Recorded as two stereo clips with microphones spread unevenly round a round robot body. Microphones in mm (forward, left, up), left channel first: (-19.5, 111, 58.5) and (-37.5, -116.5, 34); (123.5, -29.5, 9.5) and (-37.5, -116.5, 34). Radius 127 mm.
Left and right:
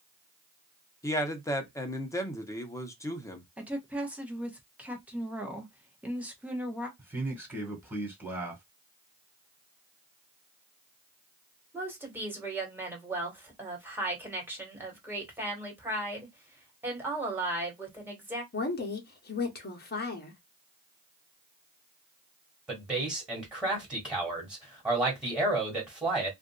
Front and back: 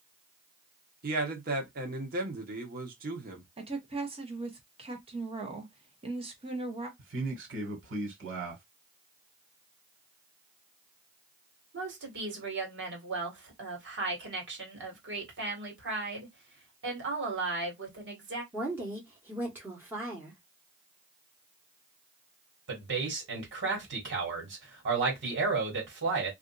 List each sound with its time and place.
1.0 s a man speaking: 165° left, 1.0 m
3.6 s a woman speaking: 150° right, 1.1 m
7.0 s a man speaking: 175° right, 1.9 m
11.7 s a woman speaking: 170° right, 1.7 m
18.5 s a woman speaking: 125° left, 1.2 m
22.7 s a man speaking: 175° right, 1.9 m